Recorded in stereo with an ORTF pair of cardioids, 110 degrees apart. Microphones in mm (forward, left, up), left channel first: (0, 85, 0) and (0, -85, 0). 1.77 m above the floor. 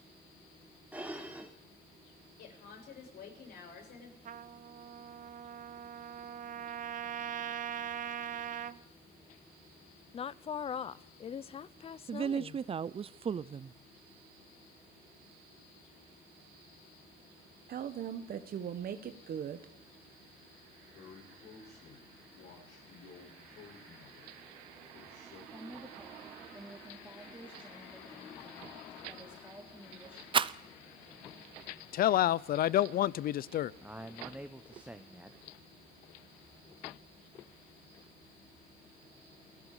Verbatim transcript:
It haunted his waking hours and it not far off. It is half past nine. The village without was full of them. Tell them that you will make it good. Very closely watch the old Under the car, and within five days' journey, that is called in English. Tell Alf that I don't want to be disturbed. I'm unable to say, Ned.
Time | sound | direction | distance
0.9 | dishes clattering | 10° right | 3.5 m
2.4 | a woman speaking | 60° left | 8 m
4.2 | a trumpet | 45° right | 1.1 m
10.1 | a woman speaking | 35° left | 0.7 m
12.1 | a woman speaking | 30° right | 0.5 m
17.7 | a woman speaking | 55° right | 1.5 m
20.9 | a man speaking | 70° left | 8 m
25.5 | a woman speaking | 5° right | 3.5 m
30.3 | a rattle | 30° right | 0.7 m
31.9 | a man speaking | 55° left | 0.7 m
33.8 | a man speaking | 5° right | 1.1 m